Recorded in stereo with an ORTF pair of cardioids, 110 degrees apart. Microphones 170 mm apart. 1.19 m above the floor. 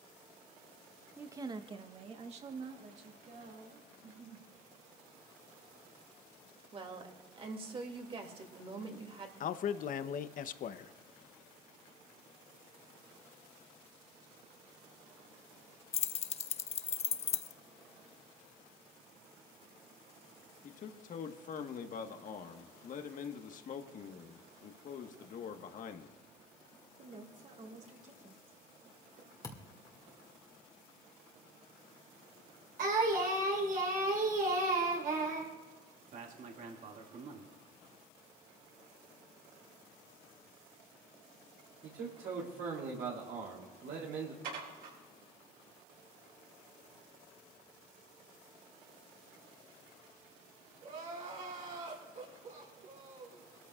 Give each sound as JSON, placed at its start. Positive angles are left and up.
{"t": 1.2, "sound": "a woman speaking", "azimuth_deg": -10, "distance_m": 0.6}
{"t": 3.9, "sound": "a giggle", "azimuth_deg": -55, "distance_m": 5.0}
{"t": 6.7, "sound": "a woman speaking", "azimuth_deg": -35, "distance_m": 2.5}
{"t": 9.4, "sound": "a man speaking", "azimuth_deg": 55, "distance_m": 0.8}
{"t": 15.9, "sound": "keys jangling", "azimuth_deg": 40, "distance_m": 0.6}
{"t": 20.6, "sound": "a man speaking", "azimuth_deg": 55, "distance_m": 1.4}
{"t": 27.0, "sound": "a woman speaking", "azimuth_deg": -45, "distance_m": 3.0}
{"t": 29.4, "sound": "a thud", "azimuth_deg": 20, "distance_m": 1.9}
{"t": 32.8, "sound": "singing", "azimuth_deg": -60, "distance_m": 4.0}
{"t": 36.1, "sound": "a man speaking", "azimuth_deg": -50, "distance_m": 2.0}
{"t": 41.8, "sound": "a man speaking", "azimuth_deg": -70, "distance_m": 3.0}
{"t": 44.4, "sound": "dishes clattering", "azimuth_deg": -65, "distance_m": 5.5}
{"t": 50.8, "sound": "crying", "azimuth_deg": -50, "distance_m": 4.5}